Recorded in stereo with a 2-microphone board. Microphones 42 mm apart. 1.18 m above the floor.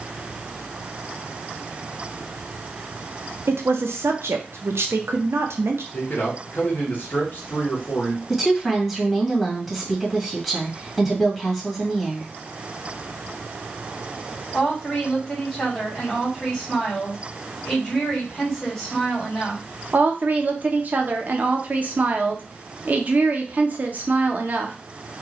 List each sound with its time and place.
3.5 s a woman speaking: 80° right, 1.0 m
5.9 s a man speaking: 50° left (ahead or behind), 1.6 m
8.3 s a woman speaking: centre (ahead or behind), 2.0 m
14.5 s a woman speaking: 10° left (ahead or behind), 2.5 m
19.9 s a woman speaking: 40° right (ahead or behind), 0.9 m